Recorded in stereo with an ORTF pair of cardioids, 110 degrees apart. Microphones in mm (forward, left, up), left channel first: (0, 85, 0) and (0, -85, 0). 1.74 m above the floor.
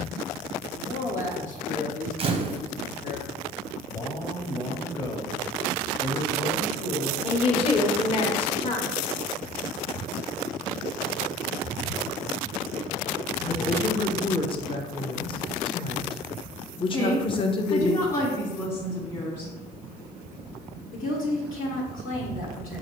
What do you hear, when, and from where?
0.8 s a man speaking: 50° left, 1.0 m
2.2 s a camera shutter: 35° right, 0.5 m
3.9 s a man speaking: 20° left, 1.0 m
7.2 s a woman speaking: 35° left, 1.0 m
13.4 s a woman speaking: 30° left, 0.7 m
16.9 s a woman speaking: 15° left, 1.1 m
20.9 s a woman speaking: 60° left, 1.3 m